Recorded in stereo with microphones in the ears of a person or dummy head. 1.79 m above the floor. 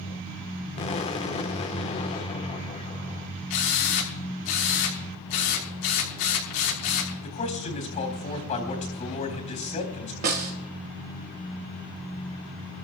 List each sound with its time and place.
0.8 s an explosion: 35° left (ahead or behind), 1.7 m
3.5 s a drill: 70° left (ahead or behind), 5 m
7.2 s a man speaking: 35° left (ahead or behind), 3.5 m
10.2 s a snare drum: 40° right (ahead or behind), 1.2 m